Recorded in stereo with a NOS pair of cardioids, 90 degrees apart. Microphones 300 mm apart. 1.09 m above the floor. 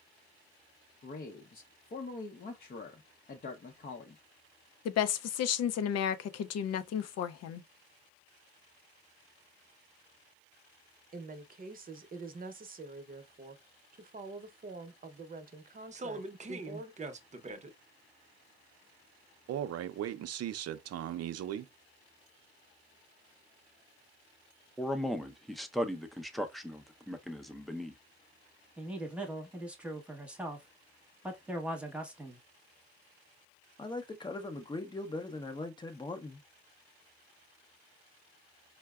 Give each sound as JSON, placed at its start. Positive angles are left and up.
{"t": 1.0, "sound": "a man speaking", "azimuth_deg": 35, "distance_m": 0.6}
{"t": 4.8, "sound": "a woman speaking", "azimuth_deg": 65, "distance_m": 0.5}
{"t": 11.1, "sound": "a woman speaking", "azimuth_deg": -30, "distance_m": 0.8}
{"t": 15.9, "sound": "a man speaking", "azimuth_deg": -25, "distance_m": 0.7}
{"t": 19.5, "sound": "a man speaking", "azimuth_deg": -60, "distance_m": 0.6}
{"t": 24.8, "sound": "a man speaking", "azimuth_deg": 0, "distance_m": 0.6}
{"t": 28.8, "sound": "a man speaking", "azimuth_deg": -5, "distance_m": 1.1}
{"t": 33.8, "sound": "a man speaking", "azimuth_deg": 15, "distance_m": 0.7}